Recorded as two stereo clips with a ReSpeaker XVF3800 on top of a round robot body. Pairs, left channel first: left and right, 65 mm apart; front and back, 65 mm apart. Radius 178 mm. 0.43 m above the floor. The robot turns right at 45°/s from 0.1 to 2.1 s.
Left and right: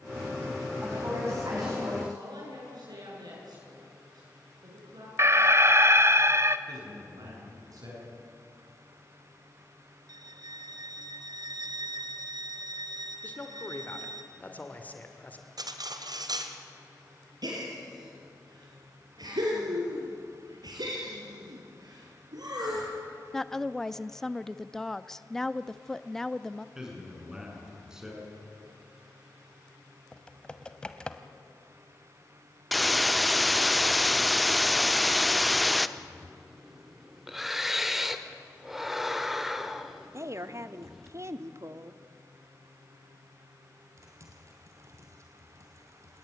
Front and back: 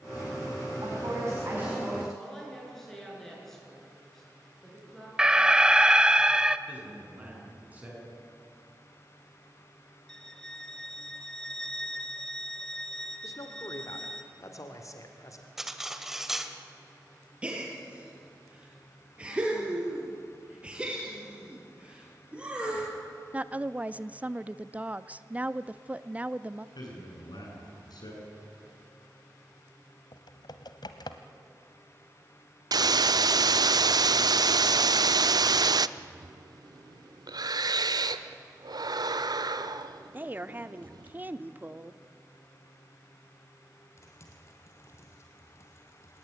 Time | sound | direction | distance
0.8 | a woman speaking | 155° right | 5.5 m
2.1 | a woman speaking | 85° right | 9 m
5.2 | an alarm | 105° right | 1.2 m
6.7 | a man speaking | 110° right | 7.5 m
10.1 | a violin | 80° right | 1.0 m
13.2 | a man speaking | 25° left | 2.5 m
15.6 | cutlery clinking | 95° right | 1.9 m
17.4 | a gasp | 105° right | 5 m
23.3 | a woman speaking | 165° left | 0.8 m
26.8 | a man speaking | 5° right | 7.5 m
30.1 | typing on a keyboard | 15° left | 1.1 m
32.7 | a hiss | straight behind | 0.6 m
36.0 | breathing | 175° right | 1.2 m
40.1 | a woman speaking | 120° right | 1.2 m
44.0 | typing on a keyboard | 45° right | 3 m